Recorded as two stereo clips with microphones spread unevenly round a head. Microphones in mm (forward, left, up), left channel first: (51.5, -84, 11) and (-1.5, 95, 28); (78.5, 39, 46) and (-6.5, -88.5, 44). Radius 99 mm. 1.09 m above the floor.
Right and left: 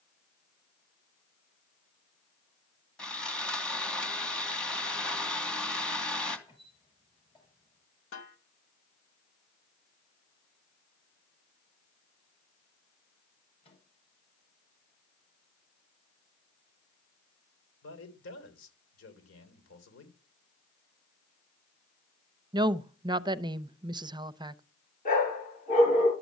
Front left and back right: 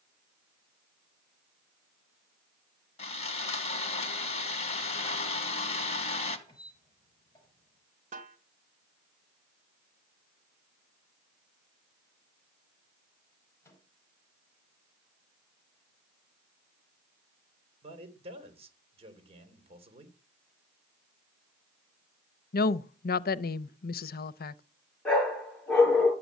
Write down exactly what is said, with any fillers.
But it does, Joe began impulsively. No, not that name, Missus Halifax.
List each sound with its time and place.
3.0 s sawing: 10° left, 2.5 m
6.5 s a squeak: 5° right, 5.5 m
8.1 s a snare drum: 90° right, 2.5 m
13.6 s a microwave: 15° right, 5.5 m
17.8 s a man speaking: 75° right, 3 m
22.5 s a woman speaking: 40° left, 0.7 m
25.1 s a dog barking: 25° right, 6.5 m